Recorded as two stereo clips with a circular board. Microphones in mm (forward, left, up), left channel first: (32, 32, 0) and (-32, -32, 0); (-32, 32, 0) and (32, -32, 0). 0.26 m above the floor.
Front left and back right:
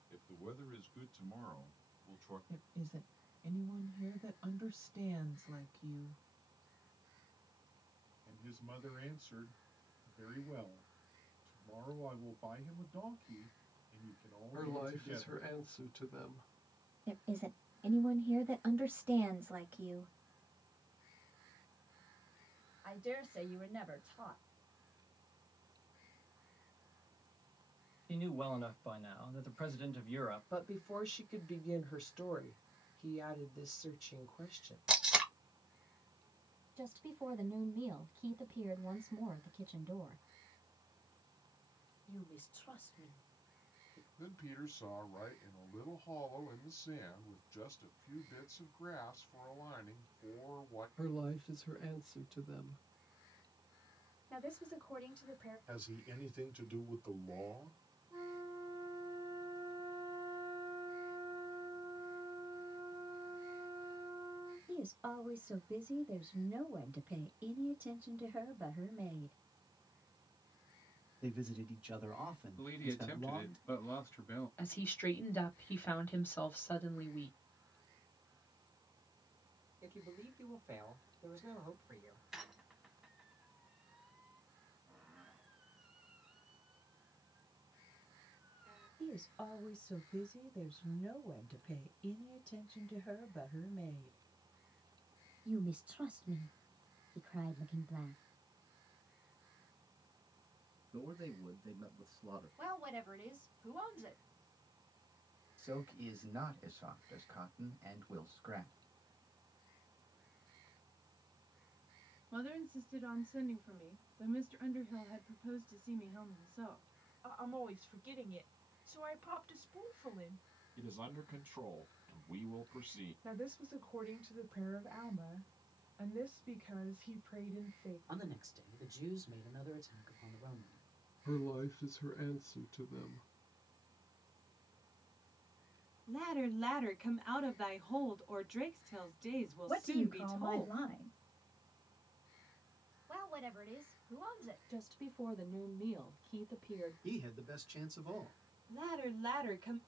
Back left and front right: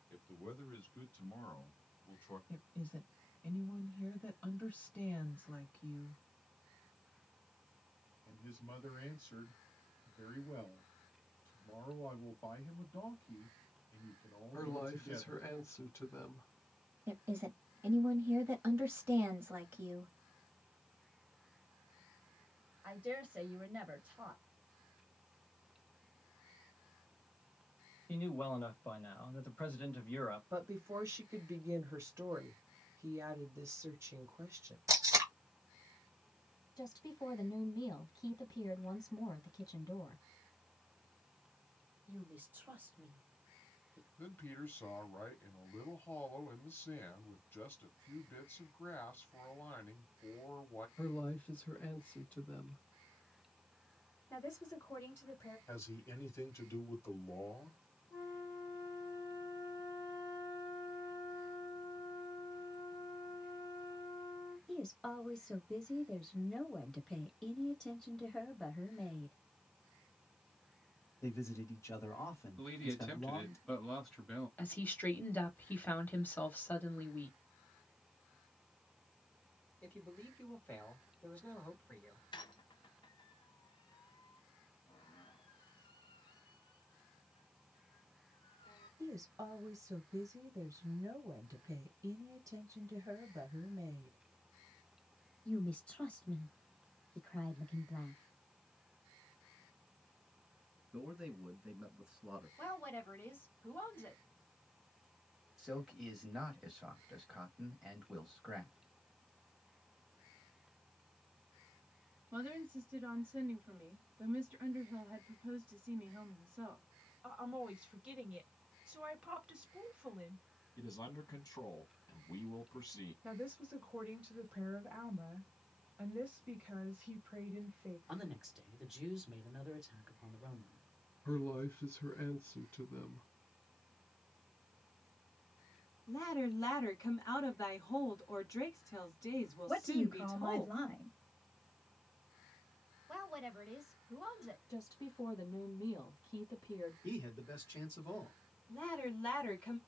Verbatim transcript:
If the weather is good tomorrow, we'll try. There isn't anyone here that understands like you. And his mother answered, "Very well. Tomorrow I will buy him a donkey, and you can all Her life together." is her answer to them. There isn't anyone here that understands like you. I dare say you were never taught. She knew well enough by now that the President of Europe... But before she could begin her story, he added this searching question. Just before the noon meal, Keith appeared once more at the kitchen door. You mistrust me. Then Peter saw right in a little hollow in the sand with just a few bits of grass for a lining for what... Her life is her answer to them. Now this was according to the prayer... Has he anything to do with the law? He is always so busy there's no one to pay any attention to her but her maid. They visited each other often. The lady attempted long... it, but lost her belt. As he straightened up, he found himself suddenly weak. If you believe you will fail, there is no hope for you. He is always so busy there's no one to pay any attention to her but her maid. You mistrust me, he cried, looking blank. Nor they would, they met with slaughter. Well, whatever it is, who owns it? Silk is not as soft as cotton and will scrap. Mother insisted on sending for me, but Mister Underhill had proposed to see me home himself. I I'm always forgetting it, so I popped a spoonful in. It is under control, and we will proceed. Now this was according to the prayer of Alma, and this because he prayed in faith. On the next day, the Jews made another attack upon the Romans. Her life is her answer to them. Ladder, ladder, come out of thy hold, or Drakestail's days will what soon be told. What do you call my line? Well, whatever it is, who owns it? Just before the noon meal, Keith appeared. He had the best chance of all. Ladder, ladder, come...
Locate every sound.
0.1 s a man speaking: 75° left, 1.4 m; by 2.4 s 170° left, 1.6 m
2.5 s a woman speaking: 165° right, 1.2 m
8.2 s a man speaking: 170° left, 1.2 m
14.5 s a woman speaking: 110° left, 1.5 m
17.1 s a woman speaking: 90° right, 1.4 m
22.8 s a woman speaking: 85° right, 0.9 m
28.1 s a man speaking: 110° left, 1.2 m
30.5 s a woman speaking: 40° right, 1.5 m
34.9 s tape being pulled: 60° right, 1.0 m
36.8 s a woman speaking: 165° left, 1.6 m
42.1 s a woman speaking: straight ahead, 1.2 m
44.2 s a man speaking: 80° left, 1.4 m
51.0 s a woman speaking: 145° left, 1.2 m
54.3 s a woman speaking: 115° left, 1.4 m
55.7 s a man speaking: 165° left, 1.9 m
58.1 s a flute: 175° left, 1.6 m
64.7 s a woman speaking: 155° right, 1.4 m
71.2 s a man speaking: 155° left, 1.6 m
72.6 s a man speaking: 50° left, 1.7 m
74.6 s a woman speaking: 85° left, 1.1 m
79.8 s a man speaking: 170° right, 1.5 m
82.3 s a squeak: 140° left, 0.6 m
89.0 s a woman speaking: 30° right, 1.4 m
95.5 s a woman speaking: 175° right, 0.9 m
100.9 s a man speaking: 120° right, 2 m
102.6 s a woman speaking: 175° left, 1.6 m
105.6 s a man speaking: 125° right, 1.1 m
112.3 s a woman speaking: 90° right, 1.7 m
117.2 s a woman speaking: 105° right, 1.2 m
120.8 s a man speaking: 160° left, 1.8 m
123.2 s a woman speaking: 95° right, 1.3 m
128.1 s a man speaking: 130° right, 1.3 m
131.2 s a woman speaking: 75° left, 1.6 m
136.1 s a woman speaking: 140° left, 1.7 m
139.7 s a woman speaking: 70° left, 0.9 m
143.1 s a woman speaking: 130° right, 0.9 m
144.7 s a woman speaking: 140° left, 1.4 m
147.0 s a man speaking: straight behind, 1.4 m
148.7 s a woman speaking: 150° right, 1.4 m